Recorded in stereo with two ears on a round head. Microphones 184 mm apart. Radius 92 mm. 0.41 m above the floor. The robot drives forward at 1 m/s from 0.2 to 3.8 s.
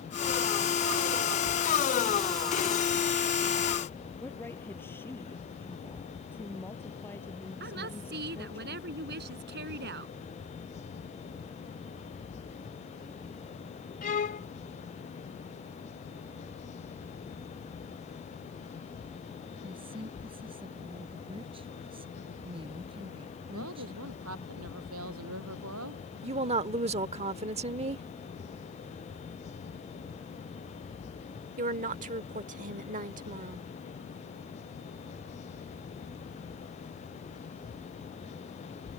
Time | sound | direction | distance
4.2 | a woman speaking | 10° left (ahead or behind) | ?
7.6 | a woman speaking | 55° right (ahead or behind) | ?
14.0 | a violin | 45° left (ahead or behind) | ?
19.6 | a woman speaking | 25° right (ahead or behind) | ?
23.5 | a woman speaking | 80° right | ?
26.2 | a woman speaking | 30° right (ahead or behind) | ?
31.6 | a woman speaking | 40° right (ahead or behind) | ?